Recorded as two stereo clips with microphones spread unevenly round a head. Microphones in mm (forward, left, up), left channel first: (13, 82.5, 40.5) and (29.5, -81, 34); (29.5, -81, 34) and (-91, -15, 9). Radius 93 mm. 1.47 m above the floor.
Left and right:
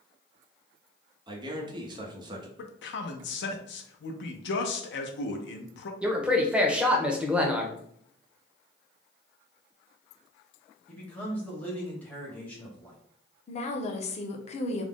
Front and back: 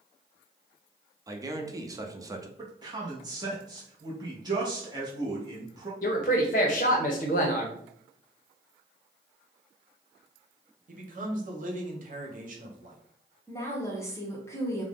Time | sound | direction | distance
1.3 | a man speaking | 150° right | 0.6 m
2.6 | a man speaking | 90° left | 0.6 m
6.0 | a man speaking | straight ahead | 0.5 m
10.9 | a man speaking | straight behind | 0.9 m
13.5 | a woman speaking | 45° left | 0.5 m